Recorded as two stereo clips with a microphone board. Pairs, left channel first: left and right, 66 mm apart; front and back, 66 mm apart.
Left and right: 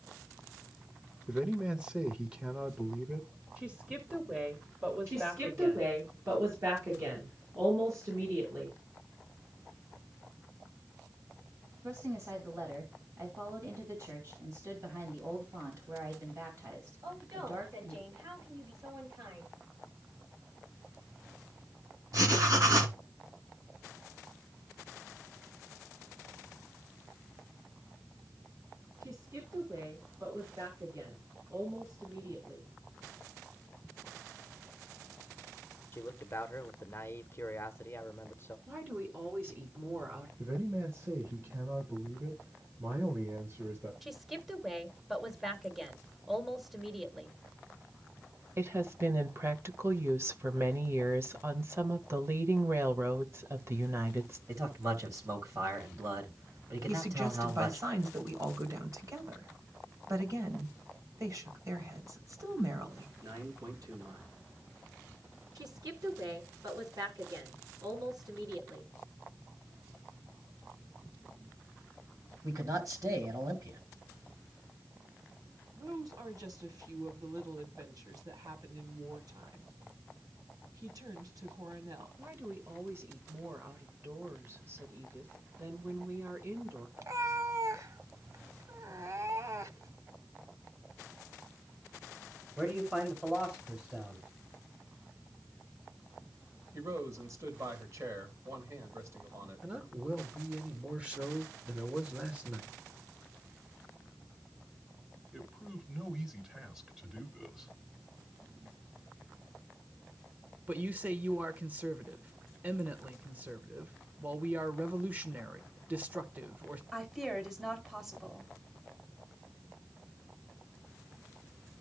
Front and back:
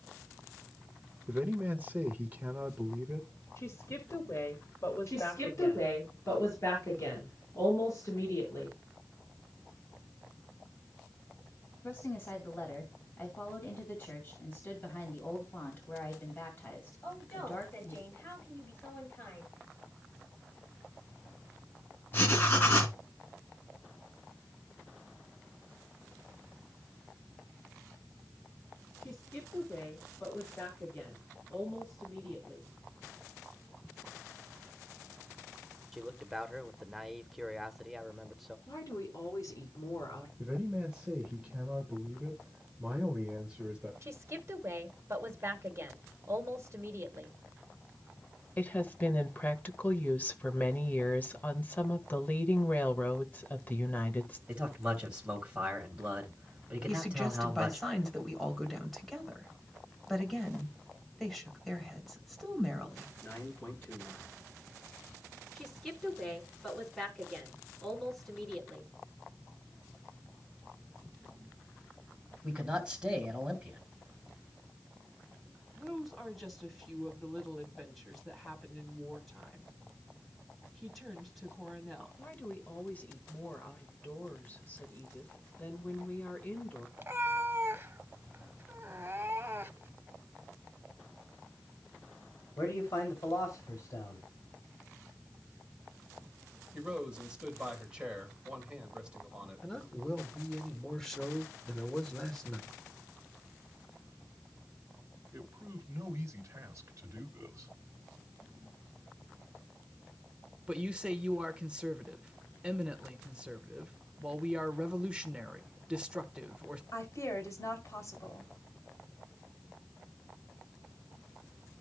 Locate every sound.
1.3 s a man speaking: 150° right, 1.1 m
3.6 s a woman speaking: 25° right, 1.3 m
5.1 s a woman speaking: 45° right, 6.5 m
11.8 s a woman speaking: 55° right, 2.5 m
17.0 s a woman speaking: 60° right, 6.5 m
22.1 s writing: 60° right, 3 m
29.0 s a woman speaking: 50° right, 4 m
35.9 s a man speaking: 90° left, 0.9 m
38.7 s a woman speaking: 35° right, 3.5 m
40.4 s a man speaking: 110° right, 1.5 m
44.0 s a woman speaking: 175° right, 1.6 m
48.6 s a woman speaking: 55° right, 1.2 m
54.5 s a man speaking: 110° right, 3 m
56.9 s a woman speaking: 90° right, 2 m
63.2 s a man speaking: 65° right, 4 m
65.5 s a woman speaking: 85° right, 4 m
72.4 s a man speaking: 105° right, 3 m
75.8 s a woman speaking: 90° right, 3 m
82.2 s a woman speaking: 55° right, 1.4 m
87.0 s a cat meowing: 125° right, 0.6 m
92.6 s a man speaking: 15° right, 2 m
96.7 s a man speaking: 105° right, 2.5 m
99.6 s a man speaking: 70° right, 1.3 m
105.3 s a man speaking: 160° right, 1.9 m
110.7 s a man speaking: 120° right, 1.0 m
116.9 s a woman speaking: 5° right, 2.0 m